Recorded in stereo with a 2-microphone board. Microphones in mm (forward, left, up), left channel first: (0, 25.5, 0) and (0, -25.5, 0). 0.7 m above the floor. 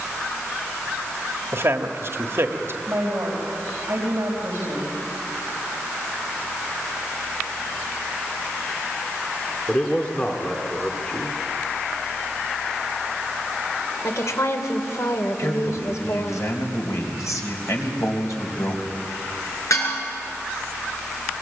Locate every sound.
1.5 s a man speaking: 55° right (ahead or behind), 1.6 m
2.9 s a woman speaking: 45° right (ahead or behind), 4 m
9.7 s a man speaking: 20° left (ahead or behind), 2 m
14.0 s a woman speaking: 70° left (ahead or behind), 3 m
15.4 s a man speaking: 75° left (ahead or behind), 4 m
19.7 s dishes clattering: 75° left (ahead or behind), 7.5 m